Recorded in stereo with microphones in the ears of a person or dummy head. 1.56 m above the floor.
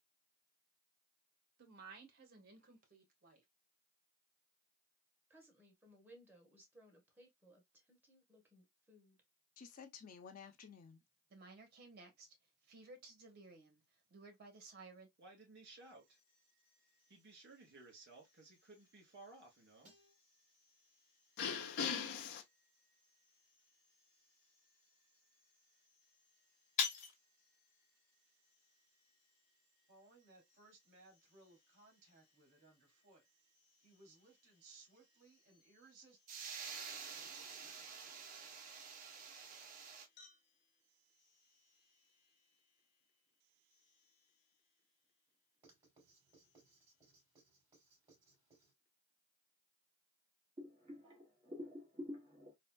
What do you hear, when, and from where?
1.6 s a woman speaking: 65° right (ahead or behind), 1.1 m; by 3.5 s 55° right (ahead or behind), 2 m
5.3 s a woman speaking: 10° right (ahead or behind), 1.6 m
9.6 s a woman speaking: 50° left (ahead or behind), 0.7 m
11.3 s a woman speaking: 60° right (ahead or behind), 1.4 m
15.2 s a man speaking: 65° right (ahead or behind), 2.5 m
19.9 s a guitar: 40° right (ahead or behind), 2 m
21.4 s throat clearing: 70° left (ahead or behind), 0.7 m
26.8 s breaking glass: 55° left (ahead or behind), 1.4 m
29.9 s a woman speaking: 50° right (ahead or behind), 3 m
36.3 s frying: 50° right (ahead or behind), 0.9 m
40.2 s a clink: 60° left (ahead or behind), 1.3 m
45.6 s writing: 30° right (ahead or behind), 3 m
50.6 s boiling: 25° right (ahead or behind), 1.3 m